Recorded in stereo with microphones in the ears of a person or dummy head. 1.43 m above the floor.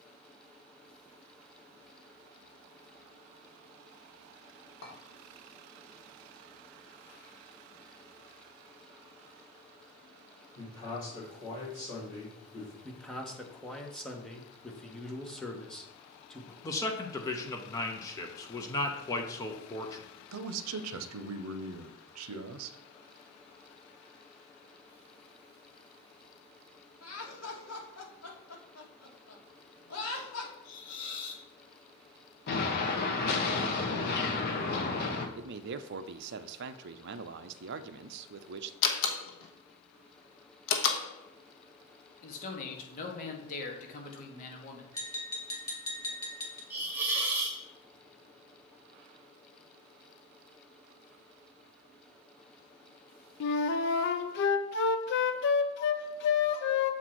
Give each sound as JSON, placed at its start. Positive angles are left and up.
{"t": 4.8, "sound": "a clink", "side_deg": 60, "distance_m": 2.5}
{"t": 10.6, "sound": "a man speaking", "side_deg": 45, "distance_m": 3.5}
{"t": 12.8, "sound": "a man speaking", "side_deg": 0, "distance_m": 1.1}
{"t": 16.6, "sound": "a man speaking", "side_deg": 15, "distance_m": 0.7}
{"t": 20.3, "sound": "a man speaking", "side_deg": -85, "distance_m": 0.7}
{"t": 27.0, "sound": "laughter", "side_deg": 80, "distance_m": 2.0}
{"t": 30.6, "sound": "a hiss", "side_deg": 75, "distance_m": 1.9}
{"t": 32.5, "sound": "an explosion", "side_deg": 55, "distance_m": 1.2}
{"t": 35.4, "sound": "a man speaking", "side_deg": -60, "distance_m": 0.5}
{"t": 38.8, "sound": "a door slam", "side_deg": 65, "distance_m": 1.1}
{"t": 42.2, "sound": "a man speaking", "side_deg": 45, "distance_m": 1.7}
{"t": 44.9, "sound": "tapping", "side_deg": 10, "distance_m": 1.7}
{"t": 46.7, "sound": "a hiss", "side_deg": -10, "distance_m": 1.6}
{"t": 53.4, "sound": "a flute", "side_deg": 55, "distance_m": 0.7}